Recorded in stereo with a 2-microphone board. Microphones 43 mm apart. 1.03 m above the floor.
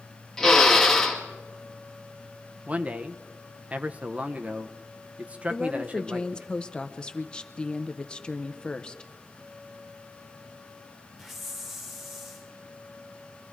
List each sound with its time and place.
0.4 s a drill: 15° left (ahead or behind), 2 m
2.7 s a man speaking: 30° right (ahead or behind), 0.7 m
5.5 s a woman speaking: 20° left (ahead or behind), 0.7 m
11.2 s a hiss: centre (ahead or behind), 2.5 m